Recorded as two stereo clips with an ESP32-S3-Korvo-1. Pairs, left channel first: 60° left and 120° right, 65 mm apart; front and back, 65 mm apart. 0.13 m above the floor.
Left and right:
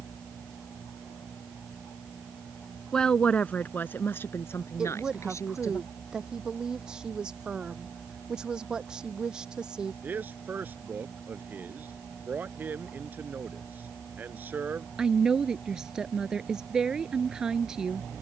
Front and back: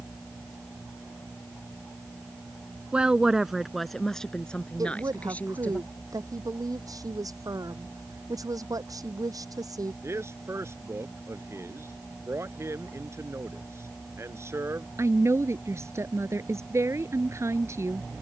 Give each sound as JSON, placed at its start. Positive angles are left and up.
{"t": 2.9, "sound": "a woman speaking", "azimuth_deg": 130}
{"t": 4.8, "sound": "a woman speaking", "azimuth_deg": 160}
{"t": 10.0, "sound": "a man speaking", "azimuth_deg": -165}
{"t": 15.0, "sound": "a woman speaking", "azimuth_deg": 165}